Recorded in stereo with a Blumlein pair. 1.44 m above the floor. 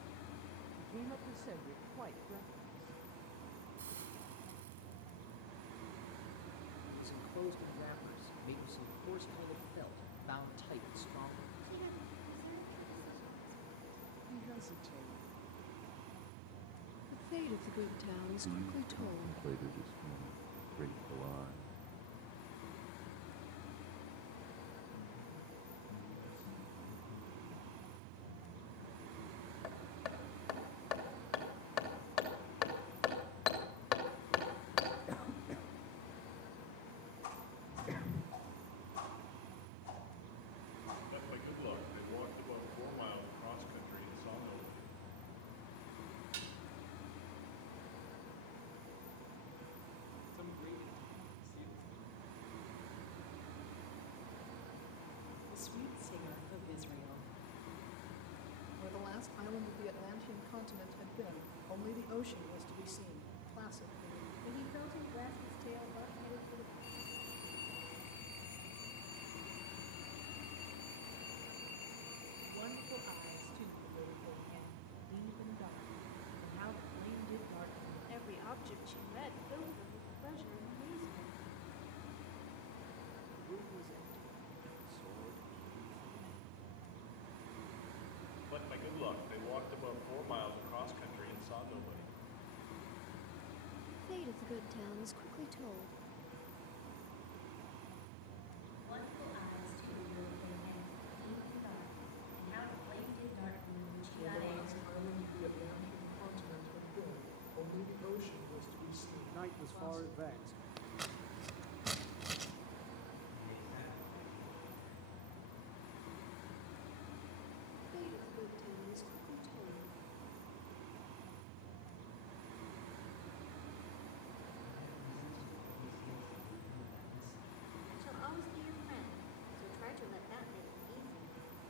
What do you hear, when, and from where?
0.8 s a woman speaking: 25° right, 0.6 m
3.8 s a hiss: 65° right, 2 m
6.9 s a man speaking: 65° left, 0.9 m
11.6 s a woman speaking: 70° right, 1.8 m
14.3 s a woman speaking: 20° right, 1.2 m
17.1 s a woman speaking: 50° left, 0.6 m
18.4 s a man speaking: 30° right, 0.7 m
24.9 s a man speaking: 55° left, 9.5 m
29.6 s hammering: 40° left, 3 m
35.1 s a cough: 15° left, 0.6 m
37.2 s a whoosh: 65° left, 7 m
41.1 s a man speaking: 65° left, 3 m
46.3 s dishes clattering: 55° right, 1.6 m
50.3 s a man speaking: 50° left, 3 m
55.5 s a woman speaking: 55° left, 3.5 m
58.8 s a woman speaking: 40° left, 2 m
64.4 s a woman speaking: 55° left, 3 m
66.8 s a phone ringing: 65° left, 7 m
72.4 s a woman speaking: 65° right, 1.3 m
78.1 s a woman speaking: 30° left, 2 m
83.4 s a man speaking: 20° right, 1.4 m
88.5 s a man speaking: 50° left, 4.5 m
93.9 s a woman speaking: 15° left, 0.5 m
98.8 s a woman speaking: 55° left, 7.5 m
104.2 s a woman speaking: 55° left, 5 m
109.3 s a man speaking: 25° right, 1.4 m
110.8 s scissors: 5° right, 1.7 m
113.3 s a man speaking: 55° left, 7.5 m
117.7 s a woman speaking: 55° left, 4 m
124.6 s a man speaking: 65° left, 9 m
127.9 s a woman speaking: 45° left, 3.5 m